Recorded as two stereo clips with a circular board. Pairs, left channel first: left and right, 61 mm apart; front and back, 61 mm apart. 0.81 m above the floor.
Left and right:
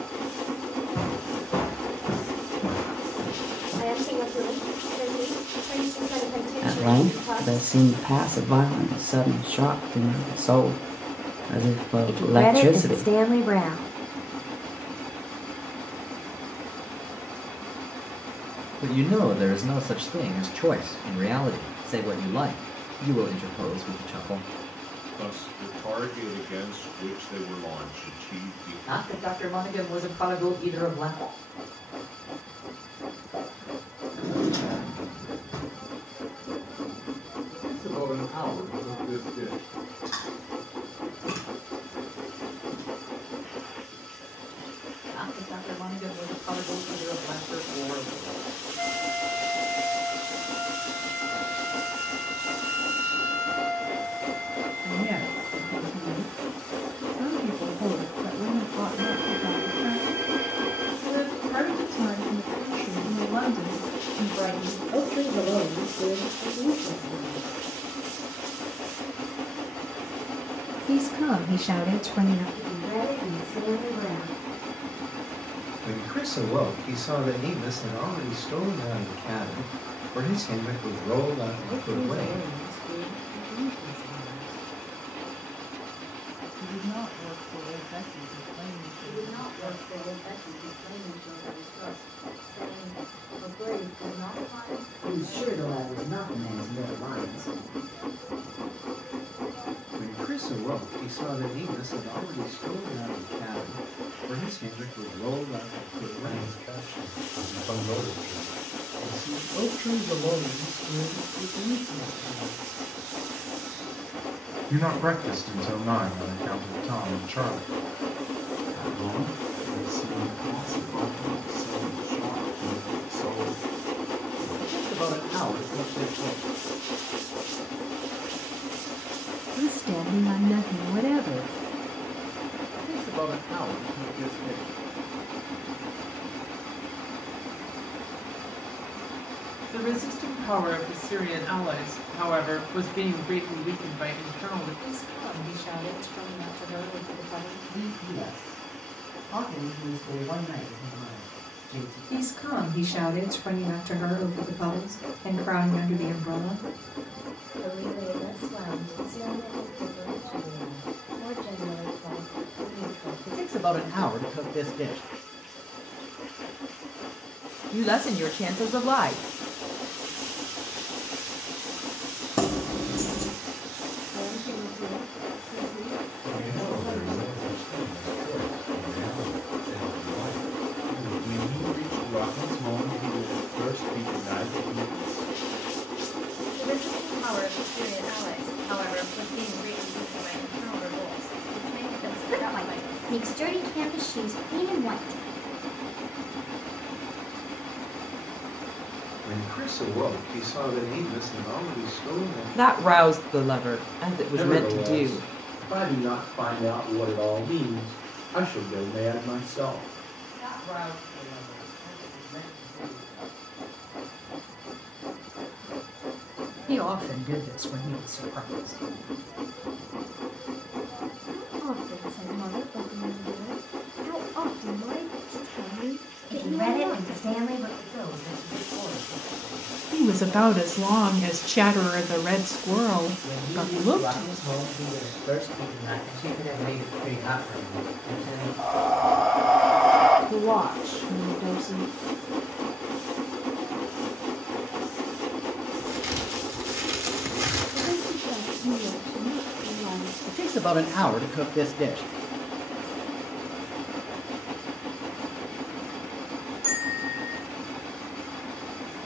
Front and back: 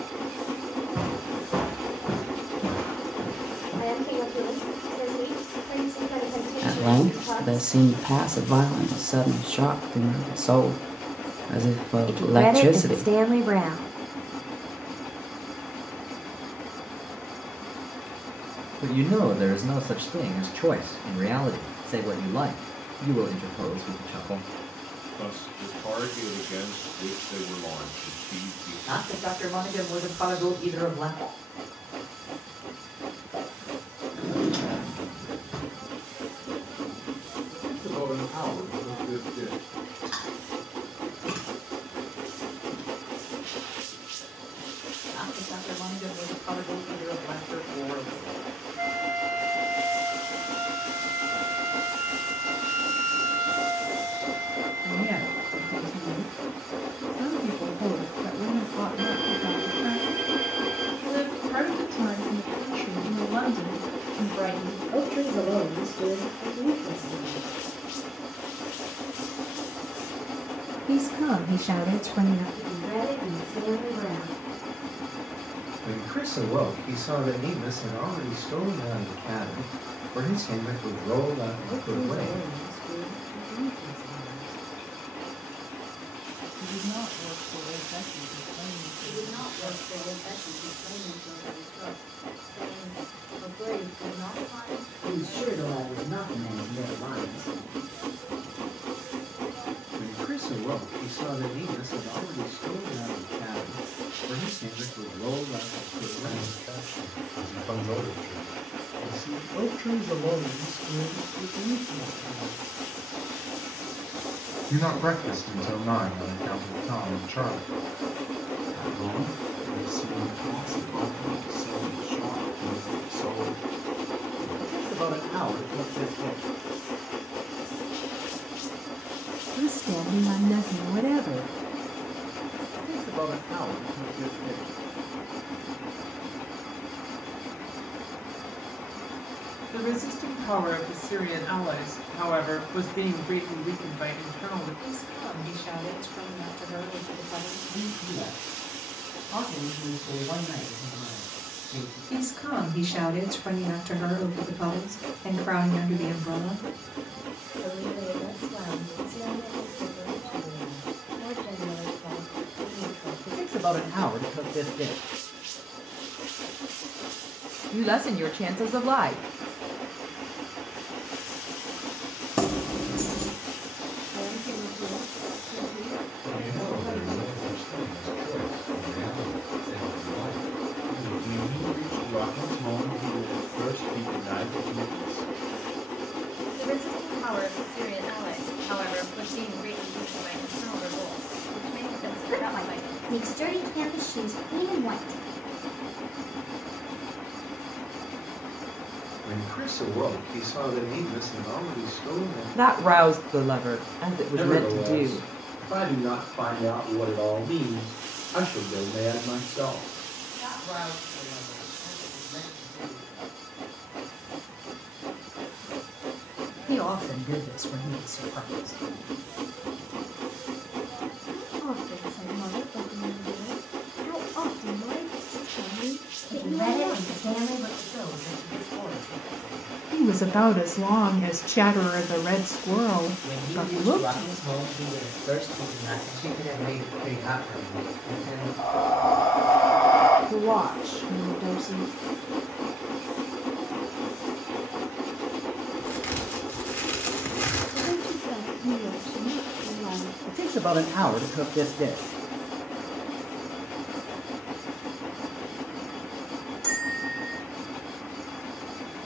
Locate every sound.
0.9 s footsteps: 115° left, 2 m; by 3.9 s 50° left, 2.5 m
3.8 s a woman speaking: 15° left, 1.4 m
6.6 s a man speaking: 120° right, 0.6 m
12.1 s a woman speaking: 130° left, 0.6 m
18.8 s a man speaking: 145° right, 0.7 m
25.2 s a man speaking: 45° right, 1.2 m
28.9 s a man speaking: 90° left, 2.5 m
31.2 s a pop: 105° left, 3 m
34.1 s a drawer: 105° left, 2.5 m
37.5 s a man speaking: 120° left, 1.3 m
40.0 s chewing: 110° left, 1.8 m
45.1 s a man speaking: 95° left, 2 m
48.8 s a flute: 130° left, 0.7 m
54.8 s a woman speaking: 100° right, 0.6 m
59.0 s a violin: 140° right, 0.7 m
61.0 s a woman speaking: 85° left, 3.5 m
64.8 s a woman speaking: 105° left, 1.3 m
70.9 s a woman speaking: 155° right, 0.5 m
72.5 s a woman speaking: 100° left, 3.5 m
75.8 s a man speaking: straight behind, 1.2 m
81.6 s a woman speaking: 45° right, 0.6 m
86.6 s a woman speaking: 165° right, 1.3 m
89.0 s a woman speaking: 90° left, 1.8 m
95.0 s a man speaking: 75° left, 2.5 m
100.0 s a man speaking: 140° left, 1.4 m
106.2 s a man speaking: 95° left, 2.5 m
109.5 s a woman speaking: 125° left, 1.4 m
114.7 s a man speaking: 20° right, 0.9 m
118.7 s a man speaking: 100° left, 3 m
124.6 s a man speaking: 130° left, 0.8 m
129.6 s a woman speaking: 140° right, 0.5 m
132.8 s a man speaking: 155° right, 0.7 m
139.7 s a woman speaking: 30° left, 1.4 m
144.8 s a woman speaking: 65° left, 2 m
147.7 s a man speaking: 60° left, 2.5 m
152.1 s a woman speaking: 85° left, 2.0 m
157.6 s a woman speaking: 70° left, 2.5 m
163.3 s a man speaking: 145° left, 0.6 m
167.7 s a woman speaking: 140° left, 0.6 m
172.4 s keys jangling: 70° left, 0.9 m
174.1 s a woman speaking: 105° left, 3 m
176.2 s a man speaking: 100° left, 2.5 m
181.2 s a man speaking: 45° left, 1.0 m
186.6 s a woman speaking: 70° left, 2 m
192.3 s a woman speaking: 25° left, 1.4 m
199.2 s a man speaking: 45° left, 1.6 m
202.6 s a woman speaking: 175° right, 0.5 m
204.3 s a man speaking: 95° left, 2 m
210.4 s a woman speaking: 75° left, 3.5 m
216.7 s a woman speaking: 30° right, 0.8 m
221.3 s a woman speaking: 30° right, 0.6 m
226.3 s a woman speaking: 15° left, 1.6 m
227.8 s a man speaking: 75° left, 3 m
229.9 s a woman speaking: 5° left, 0.5 m
233.2 s a man speaking: 85° left, 1.8 m
236.1 s a man speaking: 125° left, 1.5 m
238.6 s breathing: 5° left, 0.9 m
240.3 s a woman speaking: 105° left, 0.6 m
245.8 s a crack: 55° right, 0.7 m
247.7 s a woman speaking: 65° right, 0.6 m
250.3 s a man speaking: 175° left, 0.6 m
256.6 s a bell: 80° left, 2.5 m